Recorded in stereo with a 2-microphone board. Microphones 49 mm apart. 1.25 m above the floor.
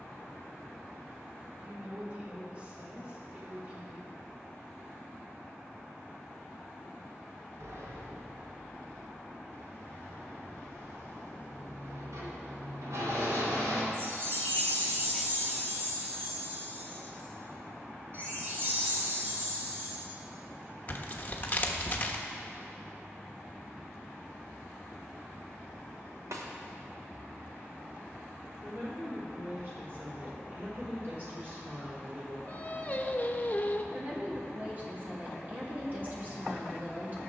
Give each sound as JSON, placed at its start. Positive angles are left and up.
{"t": 1.6, "sound": "a woman speaking", "side_deg": -25, "distance_m": 3.5}
{"t": 7.6, "sound": "a sliding door", "side_deg": -85, "distance_m": 2.5}
{"t": 13.9, "sound": "a chime", "side_deg": -50, "distance_m": 1.9}
{"t": 20.9, "sound": "tearing paper", "side_deg": 35, "distance_m": 1.0}
{"t": 26.3, "sound": "a snare drum", "side_deg": -80, "distance_m": 1.3}
{"t": 28.6, "sound": "a woman speaking", "side_deg": -40, "distance_m": 4.5}
{"t": 32.5, "sound": "singing", "side_deg": 35, "distance_m": 0.7}
{"t": 33.9, "sound": "a woman speaking", "side_deg": -35, "distance_m": 2.5}